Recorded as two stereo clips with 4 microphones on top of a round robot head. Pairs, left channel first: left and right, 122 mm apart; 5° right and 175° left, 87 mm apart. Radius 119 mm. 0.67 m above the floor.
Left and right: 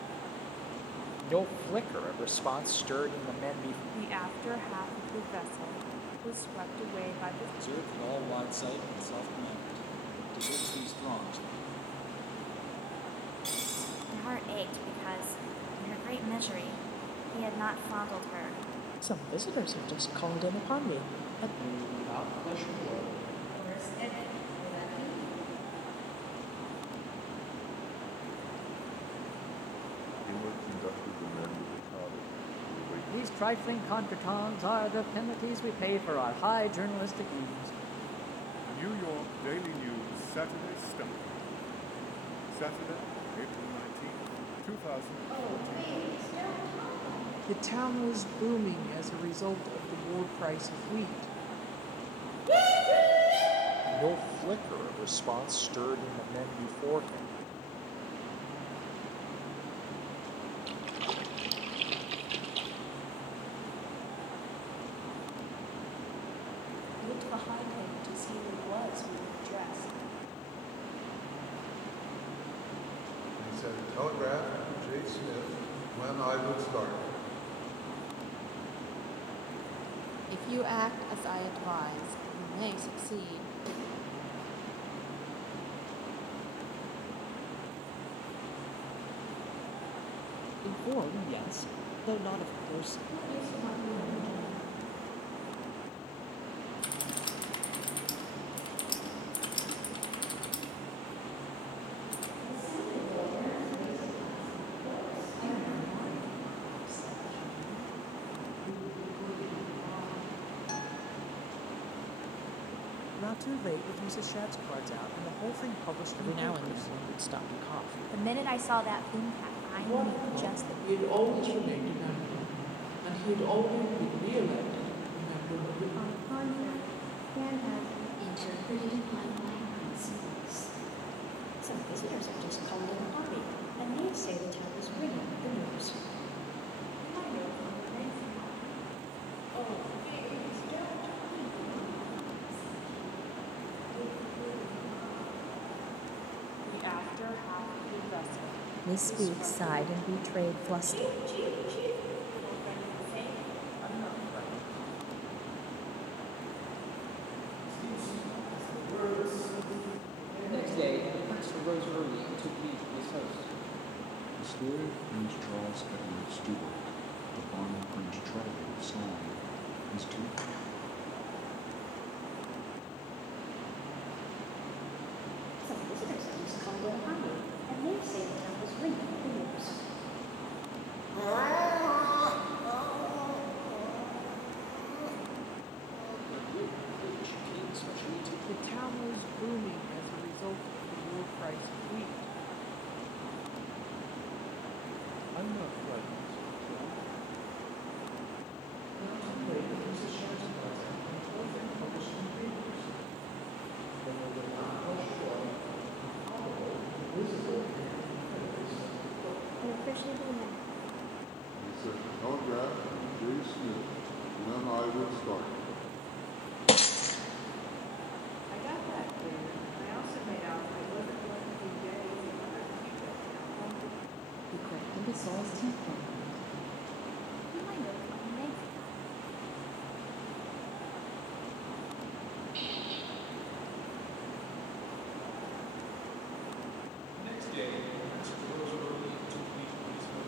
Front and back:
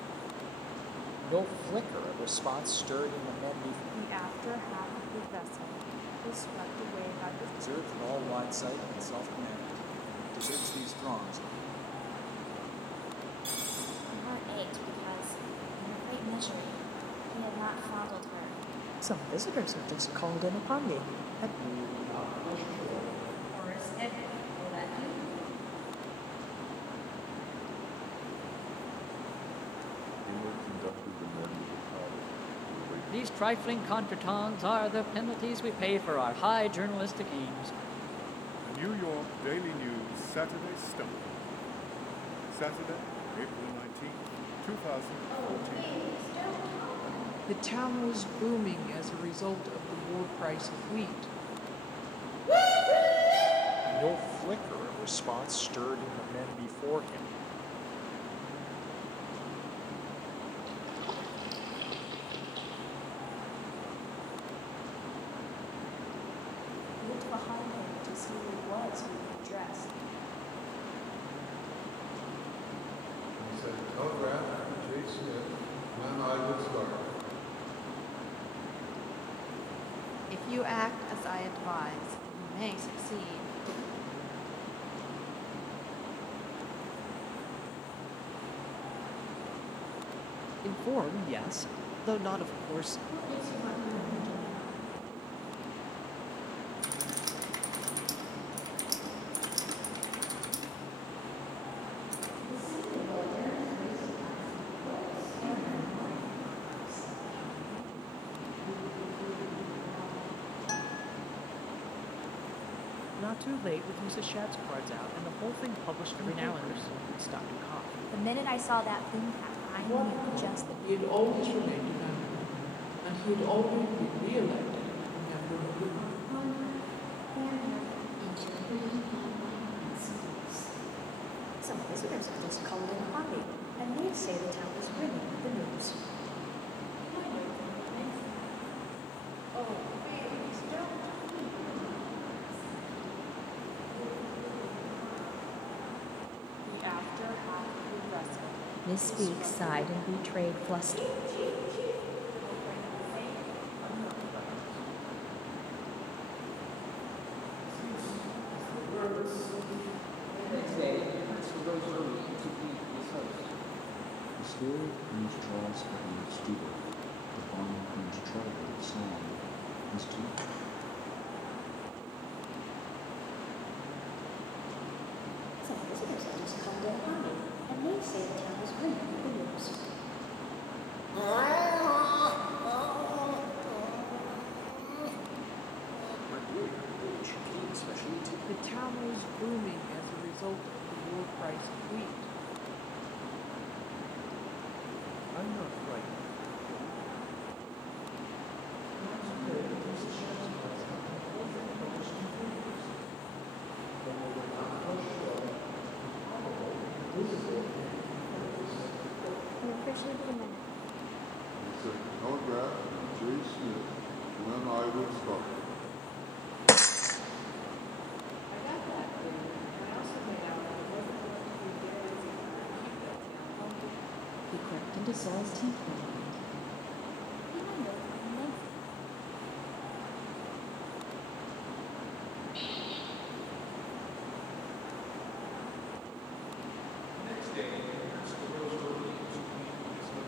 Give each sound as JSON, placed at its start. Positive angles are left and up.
{"t": 1.2, "sound": "a man speaking", "azimuth_deg": 165, "distance_m": 0.9}
{"t": 3.9, "sound": "a woman speaking", "azimuth_deg": -155, "distance_m": 1.0}
{"t": 7.6, "sound": "a man speaking", "azimuth_deg": 125, "distance_m": 1.5}
{"t": 10.4, "sound": "cutlery clinking", "azimuth_deg": 175, "distance_m": 4.5}
{"t": 14.1, "sound": "a woman speaking", "azimuth_deg": -165, "distance_m": 1.4}
{"t": 19.0, "sound": "a woman speaking", "azimuth_deg": 130, "distance_m": 1.0}
{"t": 21.6, "sound": "a man speaking", "azimuth_deg": -175, "distance_m": 4.5}
{"t": 23.5, "sound": "a woman speaking", "azimuth_deg": 75, "distance_m": 5.0}
{"t": 30.3, "sound": "a man speaking", "azimuth_deg": 145, "distance_m": 0.9}
{"t": 33.1, "sound": "a man speaking", "azimuth_deg": 75, "distance_m": 0.8}
{"t": 38.6, "sound": "a man speaking", "azimuth_deg": 35, "distance_m": 0.7}
{"t": 45.3, "sound": "a woman speaking", "azimuth_deg": -25, "distance_m": 5.0}
{"t": 47.5, "sound": "a woman speaking", "azimuth_deg": -75, "distance_m": 0.9}
{"t": 52.5, "sound": "a scream", "azimuth_deg": -60, "distance_m": 4.0}
{"t": 53.9, "sound": "a man speaking", "azimuth_deg": -85, "distance_m": 0.6}
{"t": 60.7, "sound": "a splash", "azimuth_deg": -125, "distance_m": 0.5}
{"t": 67.0, "sound": "a woman speaking", "azimuth_deg": -50, "distance_m": 1.8}
{"t": 73.4, "sound": "a man speaking", "azimuth_deg": -155, "distance_m": 4.0}
{"t": 80.3, "sound": "a woman speaking", "azimuth_deg": -75, "distance_m": 1.0}
{"t": 83.7, "sound": "a snare drum", "azimuth_deg": -140, "distance_m": 4.5}
{"t": 90.6, "sound": "a man speaking", "azimuth_deg": 90, "distance_m": 0.7}
{"t": 93.1, "sound": "a woman speaking", "azimuth_deg": 30, "distance_m": 8.0}
{"t": 96.8, "sound": "typing on a keyboard", "azimuth_deg": 135, "distance_m": 1.2}
{"t": 102.4, "sound": "a woman speaking", "azimuth_deg": -95, "distance_m": 10.0}
{"t": 105.4, "sound": "a woman speaking", "azimuth_deg": -140, "distance_m": 5.5}
{"t": 110.7, "sound": "a guitar", "azimuth_deg": 35, "distance_m": 1.3}
{"t": 113.2, "sound": "a woman speaking", "azimuth_deg": 115, "distance_m": 0.7}
{"t": 116.2, "sound": "a man speaking", "azimuth_deg": -115, "distance_m": 0.5}
{"t": 118.1, "sound": "a woman speaking", "azimuth_deg": -35, "distance_m": 0.8}
{"t": 119.8, "sound": "a woman speaking", "azimuth_deg": -40, "distance_m": 3.0}
{"t": 126.0, "sound": "a woman speaking", "azimuth_deg": -155, "distance_m": 1.7}
{"t": 128.2, "sound": "a woman speaking", "azimuth_deg": -175, "distance_m": 2.5}
{"t": 131.6, "sound": "a woman speaking", "azimuth_deg": 115, "distance_m": 3.0}
{"t": 137.0, "sound": "a woman speaking", "azimuth_deg": -15, "distance_m": 3.0}
{"t": 139.5, "sound": "a woman speaking", "azimuth_deg": 125, "distance_m": 5.0}
{"t": 141.3, "sound": "a woman speaking", "azimuth_deg": -145, "distance_m": 8.0}
{"t": 146.7, "sound": "a woman speaking", "azimuth_deg": 140, "distance_m": 2.0}
{"t": 148.8, "sound": "a woman speaking", "azimuth_deg": -70, "distance_m": 0.8}
{"t": 150.9, "sound": "a woman speaking", "azimuth_deg": -120, "distance_m": 4.5}
{"t": 153.8, "sound": "a man speaking", "azimuth_deg": 155, "distance_m": 6.0}
{"t": 157.7, "sound": "a man speaking", "azimuth_deg": -55, "distance_m": 5.5}
{"t": 160.4, "sound": "a man speaking", "azimuth_deg": -130, "distance_m": 1.6}
{"t": 164.4, "sound": "a man speaking", "azimuth_deg": 0, "distance_m": 1.3}
{"t": 170.4, "sound": "chopping", "azimuth_deg": 150, "distance_m": 3.5}
{"t": 175.6, "sound": "a woman speaking", "azimuth_deg": -10, "distance_m": 2.0}
{"t": 181.1, "sound": "crying", "azimuth_deg": 25, "distance_m": 1.6}
{"t": 186.3, "sound": "a man speaking", "azimuth_deg": 50, "distance_m": 2.5}
{"t": 188.5, "sound": "a woman speaking", "azimuth_deg": 35, "distance_m": 0.7}
{"t": 195.3, "sound": "a man speaking", "azimuth_deg": -70, "distance_m": 0.9}
{"t": 199.0, "sound": "a woman speaking", "azimuth_deg": -120, "distance_m": 3.5}
{"t": 204.1, "sound": "a man speaking", "azimuth_deg": -40, "distance_m": 3.5}
{"t": 209.6, "sound": "a woman speaking", "azimuth_deg": -30, "distance_m": 1.0}
{"t": 211.6, "sound": "a man speaking", "azimuth_deg": 140, "distance_m": 1.6}
{"t": 216.7, "sound": "breaking glass", "azimuth_deg": 55, "distance_m": 0.6}
{"t": 218.5, "sound": "a woman speaking", "azimuth_deg": -15, "distance_m": 3.0}
{"t": 224.5, "sound": "a woman speaking", "azimuth_deg": 20, "distance_m": 1.2}
{"t": 227.5, "sound": "a woman speaking", "azimuth_deg": 0, "distance_m": 1.1}
{"t": 232.5, "sound": "a squeak", "azimuth_deg": -90, "distance_m": 3.0}
{"t": 237.2, "sound": "a man speaking", "azimuth_deg": -110, "distance_m": 5.5}